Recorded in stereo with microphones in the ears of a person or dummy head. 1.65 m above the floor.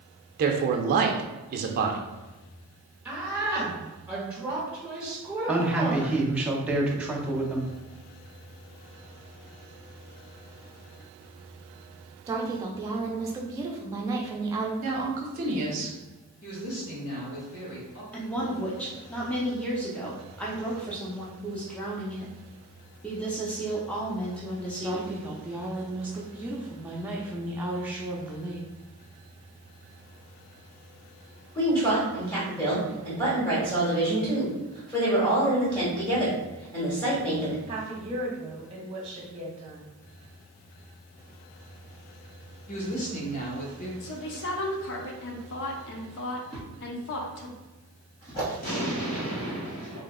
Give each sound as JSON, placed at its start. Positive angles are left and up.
{"t": 0.4, "sound": "a man speaking", "side_deg": -50, "distance_m": 0.6}
{"t": 3.0, "sound": "a woman speaking", "side_deg": -5, "distance_m": 1.8}
{"t": 5.5, "sound": "a man speaking", "side_deg": -10, "distance_m": 0.6}
{"t": 12.3, "sound": "a woman speaking", "side_deg": -20, "distance_m": 0.6}
{"t": 14.8, "sound": "a woman speaking", "side_deg": -40, "distance_m": 1.0}
{"t": 16.4, "sound": "a woman speaking", "side_deg": 45, "distance_m": 1.9}
{"t": 18.1, "sound": "a woman speaking", "side_deg": 5, "distance_m": 0.8}
{"t": 24.8, "sound": "a woman speaking", "side_deg": -10, "distance_m": 0.6}
{"t": 31.6, "sound": "a woman speaking", "side_deg": 20, "distance_m": 1.3}
{"t": 37.7, "sound": "a woman speaking", "side_deg": -40, "distance_m": 1.2}
{"t": 42.7, "sound": "a woman speaking", "side_deg": 40, "distance_m": 1.0}
{"t": 44.0, "sound": "a woman speaking", "side_deg": 60, "distance_m": 0.7}
{"t": 46.5, "sound": "a thud", "side_deg": 25, "distance_m": 1.1}
{"t": 48.6, "sound": "an explosion", "side_deg": 40, "distance_m": 1.1}